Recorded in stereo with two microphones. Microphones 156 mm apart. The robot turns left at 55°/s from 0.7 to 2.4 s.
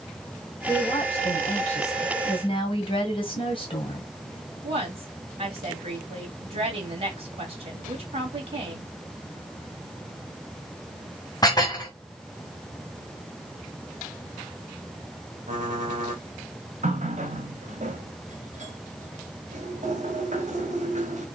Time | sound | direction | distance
0.7 | a woman speaking | 140° left | 1.9 m
4.6 | a woman speaking | 40° right (ahead or behind) | 2 m
11.4 | dishes clattering | 25° left (ahead or behind) | 1.4 m
15.5 | typing on a keyboard | 50° right (ahead or behind) | 1.7 m
16.8 | a running tap | 50° right (ahead or behind) | 1.1 m